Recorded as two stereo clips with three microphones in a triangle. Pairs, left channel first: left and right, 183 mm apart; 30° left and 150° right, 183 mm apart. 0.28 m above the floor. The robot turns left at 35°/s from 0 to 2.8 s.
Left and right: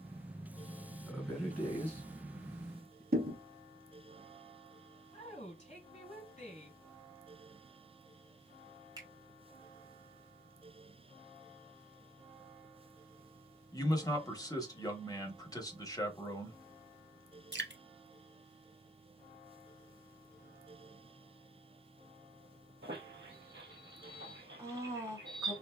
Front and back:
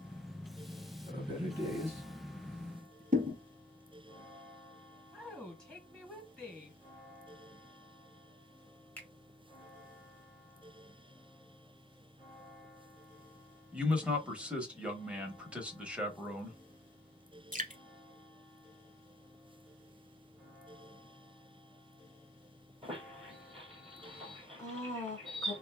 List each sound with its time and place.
1.1 s a man speaking: 170° left, 1.7 m; by 3.0 s 110° left, 1.7 m
3.1 s a thud: 110° right, 1.1 m
5.1 s a woman speaking: 115° left, 1.8 m
9.0 s a finger snap: 45° right, 1.3 m
13.7 s a man speaking: 135° left, 1.0 m
17.5 s dripping: 105° right, 0.8 m
22.8 s a squeak: 90° right, 1.9 m
24.6 s a woman speaking: 30° right, 1.1 m